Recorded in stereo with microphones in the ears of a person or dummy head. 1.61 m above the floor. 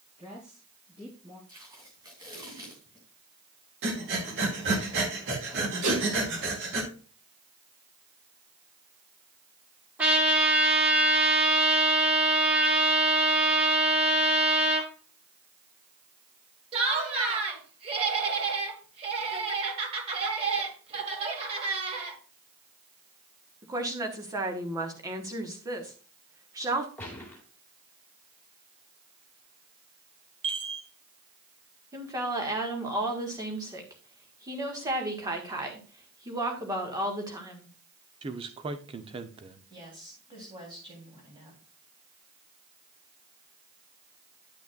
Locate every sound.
0.2 s a woman speaking: 50° right (ahead or behind), 3.5 m
1.5 s tape being pulled: 25° right (ahead or behind), 2.5 m
3.8 s breathing: 70° right (ahead or behind), 2.0 m
5.8 s a whoosh: 75° right (ahead or behind), 4.5 m
10.0 s a trumpet: 10° right (ahead or behind), 2.0 m
16.7 s laughter: 35° right (ahead or behind), 1.6 m
23.6 s a woman speaking: 20° right (ahead or behind), 1.1 m
27.0 s a gunshot: 10° left (ahead or behind), 2.5 m
30.4 s a chime: 30° right (ahead or behind), 0.7 m
31.9 s a woman speaking: 20° right (ahead or behind), 1.6 m
38.2 s a man speaking: 30° right (ahead or behind), 0.7 m
39.7 s a woman speaking: 25° right (ahead or behind), 3 m